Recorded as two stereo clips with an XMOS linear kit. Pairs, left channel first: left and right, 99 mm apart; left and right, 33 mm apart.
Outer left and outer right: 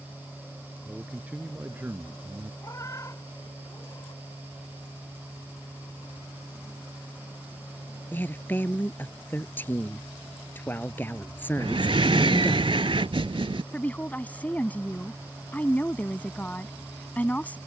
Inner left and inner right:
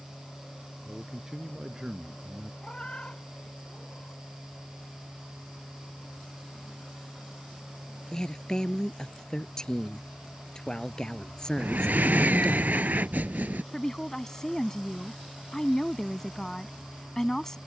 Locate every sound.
0.8 s a man speaking: 10° right (ahead or behind); by 2.5 s 35° right (ahead or behind)
2.6 s a cat meowing: 35° left (ahead or behind)
8.1 s a woman speaking: 20° left (ahead or behind)
11.6 s breathing: 75° right (ahead or behind)
13.7 s a woman speaking: 15° left (ahead or behind)